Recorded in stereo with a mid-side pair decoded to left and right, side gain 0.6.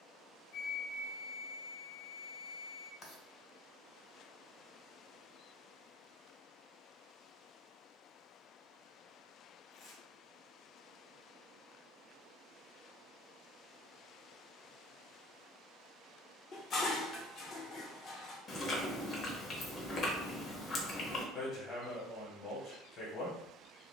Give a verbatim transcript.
Did you have it on mulch? Take one?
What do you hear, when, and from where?
0.5 s a flute: 65° left, 1.1 m
3.0 s writing: 55° left, 1.5 m
9.7 s tearing paper: 45° left, 1.6 m
16.5 s dishes clattering: 45° left, 0.8 m
18.5 s chewing: 40° left, 1.0 m
21.4 s hammering: 50° left, 1.5 m